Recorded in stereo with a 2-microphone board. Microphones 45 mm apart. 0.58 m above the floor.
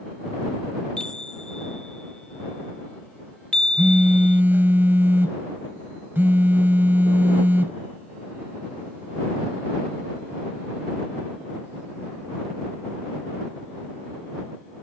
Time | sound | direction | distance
1.0 | a chime | 20° left (ahead or behind) | ?
3.8 | a phone buzzing | 50° right (ahead or behind) | ?